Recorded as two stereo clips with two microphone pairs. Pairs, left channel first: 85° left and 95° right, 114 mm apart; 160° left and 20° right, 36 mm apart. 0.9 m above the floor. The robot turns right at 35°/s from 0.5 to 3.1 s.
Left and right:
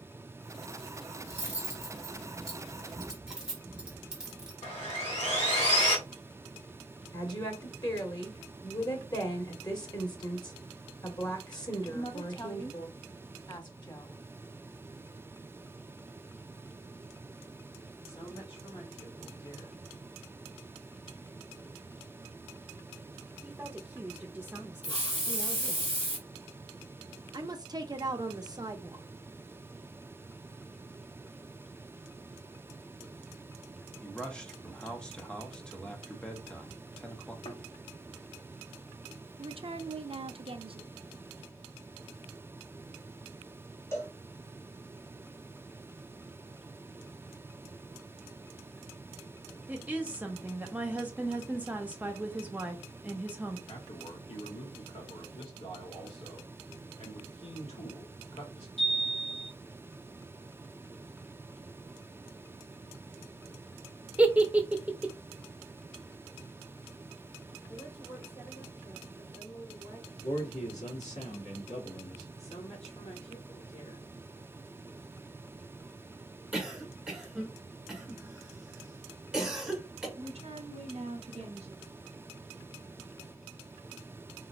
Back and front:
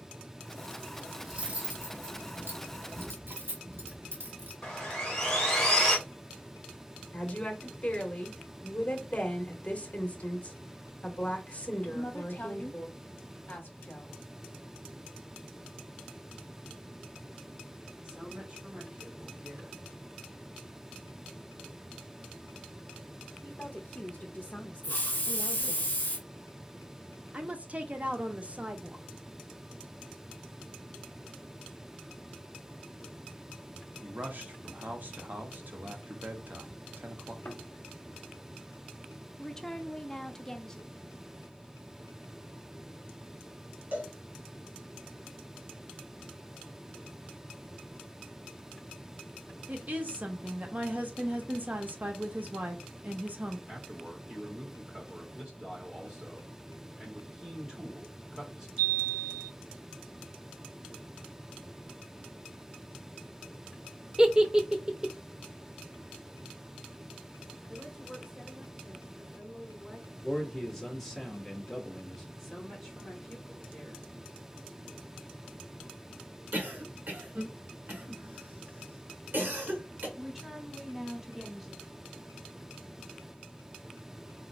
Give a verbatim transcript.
Had you acted fairly, you would have been, at this instant, a black cinder or a handful. Asked Joe. So much for my people here. He felt accused of dishonesty, and I did. I must take it out on the sidewalk. He rushed from house to house till after bedtime, ten o'clock. Return we now to Genji. It is something that my husband has been satisfied with his wife and his home. Afterward, he removed the cover of this dial also, and with a keen tool, cut this. Lord, he is unsound and double in his. So much for my people here. Return we now to Genji.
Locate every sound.
1.3 s cutlery clinking: 80° right, 1.4 m; by 4.5 s 15° right, 1.4 m
4.6 s sawing: 85° left, 2.5 m
7.1 s a woman speaking: 125° left, 1.3 m
11.9 s a woman speaking: 135° left, 1.3 m
18.0 s a woman speaking: 50° left, 3 m
23.4 s a woman speaking: 170° right, 0.6 m
24.8 s a hiss: 130° left, 1.7 m
27.3 s a woman speaking: 55° right, 0.7 m
34.0 s a man speaking: straight ahead, 1.0 m
37.5 s a thud: 115° left, 1.2 m
39.4 s a woman speaking: 125° right, 0.5 m
43.9 s a cowbell: 20° left, 1.9 m
49.7 s a woman speaking: 25° right, 0.9 m
53.7 s a man speaking: 55° left, 2 m
58.8 s a chime: 55° left, 2.5 m
64.2 s a giggle: 40° right, 0.6 m
67.7 s a woman speaking: 55° left, 3 m
70.2 s a man speaking: 80° left, 2.0 m
72.4 s a woman speaking: 70° left, 2.5 m
76.5 s a cough: 15° right, 1.7 m
80.2 s a woman speaking: 95° right, 1.0 m